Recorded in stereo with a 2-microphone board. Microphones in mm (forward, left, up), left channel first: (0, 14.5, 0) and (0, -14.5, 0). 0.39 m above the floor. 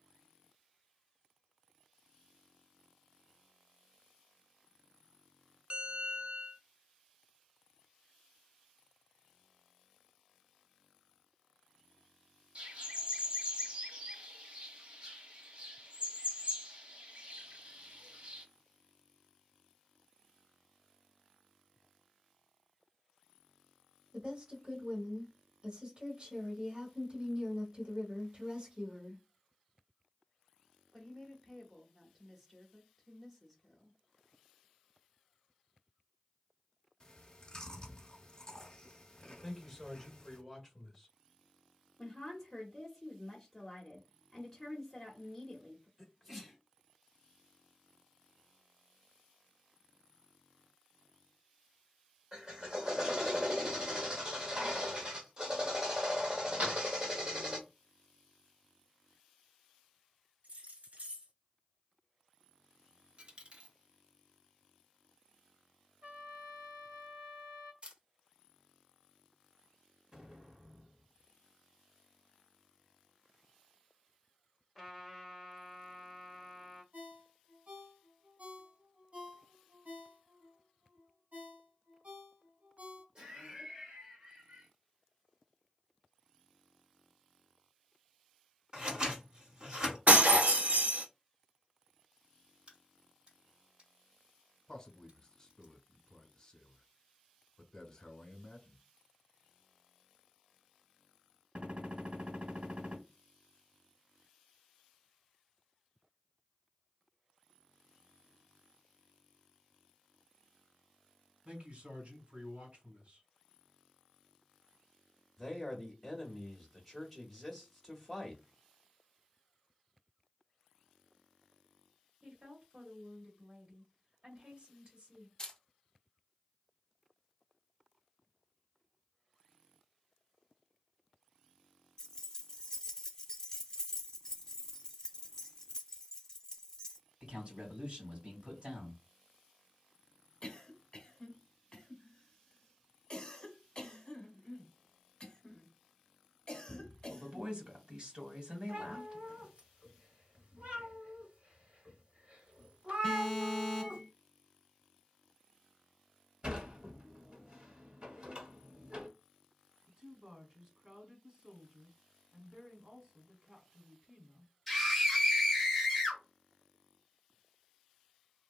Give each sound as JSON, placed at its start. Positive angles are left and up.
{"t": 5.7, "sound": "a bell", "side_deg": -50, "distance_m": 0.6}
{"t": 12.6, "sound": "a bird", "side_deg": -45, "distance_m": 1.0}
{"t": 24.1, "sound": "a woman speaking", "side_deg": -35, "distance_m": 1.6}
{"t": 30.9, "sound": "a woman speaking", "side_deg": 5, "distance_m": 1.2}
{"t": 37.0, "sound": "chewing", "side_deg": 30, "distance_m": 0.8}
{"t": 39.4, "sound": "a man speaking", "side_deg": 5, "distance_m": 1.4}
{"t": 42.0, "sound": "a woman speaking", "side_deg": 10, "distance_m": 1.0}
{"t": 46.0, "sound": "a sneeze", "side_deg": 0, "distance_m": 1.2}
{"t": 52.3, "sound": "a drill", "side_deg": -30, "distance_m": 1.3}
{"t": 56.6, "sound": "a door slam", "side_deg": -65, "distance_m": 1.4}
{"t": 60.4, "sound": "keys jangling", "side_deg": -60, "distance_m": 1.9}
{"t": 63.2, "sound": "a dropped coin", "side_deg": -40, "distance_m": 0.9}
{"t": 66.0, "sound": "a trumpet", "side_deg": -45, "distance_m": 0.9}
{"t": 67.8, "sound": "a camera shutter", "side_deg": -40, "distance_m": 0.6}
{"t": 70.1, "sound": "an explosion", "side_deg": -20, "distance_m": 1.1}
{"t": 74.8, "sound": "a trumpet", "side_deg": -5, "distance_m": 1.2}
{"t": 76.9, "sound": "a ringtone", "side_deg": -55, "distance_m": 1.3}
{"t": 83.2, "sound": "laughter", "side_deg": -35, "distance_m": 1.7}
{"t": 88.7, "sound": "scissors", "side_deg": -30, "distance_m": 2.0}
{"t": 90.1, "sound": "breaking glass", "side_deg": -80, "distance_m": 1.1}
{"t": 92.7, "sound": "a crack", "side_deg": -35, "distance_m": 2.0}
{"t": 94.7, "sound": "a man speaking", "side_deg": 25, "distance_m": 1.1}
{"t": 101.5, "sound": "a gunshot", "side_deg": -45, "distance_m": 2.0}
{"t": 111.5, "sound": "a man speaking", "side_deg": -45, "distance_m": 2.0}
{"t": 115.4, "sound": "a man speaking", "side_deg": 0, "distance_m": 1.4}
{"t": 122.2, "sound": "a woman speaking", "side_deg": -45, "distance_m": 1.7}
{"t": 125.4, "sound": "a camera shutter", "side_deg": 25, "distance_m": 1.0}
{"t": 132.0, "sound": "keys jangling", "side_deg": 25, "distance_m": 0.6}
{"t": 137.2, "sound": "a man speaking", "side_deg": -40, "distance_m": 2.0}
{"t": 140.4, "sound": "a cough", "side_deg": 35, "distance_m": 1.1}
{"t": 147.1, "sound": "a woman speaking", "side_deg": -40, "distance_m": 1.2}
{"t": 148.7, "sound": "a cat meowing", "side_deg": -50, "distance_m": 1.8}
{"t": 153.0, "sound": "an alarm", "side_deg": 25, "distance_m": 1.1}
{"t": 156.4, "sound": "a sliding door", "side_deg": -35, "distance_m": 1.6}
{"t": 159.9, "sound": "a woman speaking", "side_deg": -30, "distance_m": 1.1}
{"t": 164.7, "sound": "a scream", "side_deg": 5, "distance_m": 1.2}